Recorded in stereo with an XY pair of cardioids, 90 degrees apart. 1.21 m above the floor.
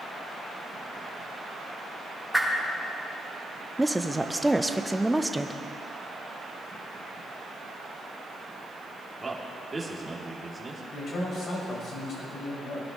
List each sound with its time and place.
2.3 s a whoosh: straight ahead, 3.5 m
3.8 s a woman speaking: 10° right, 0.7 m
9.2 s a man speaking: 30° right, 2.5 m
10.9 s a man speaking: 60° left, 5.5 m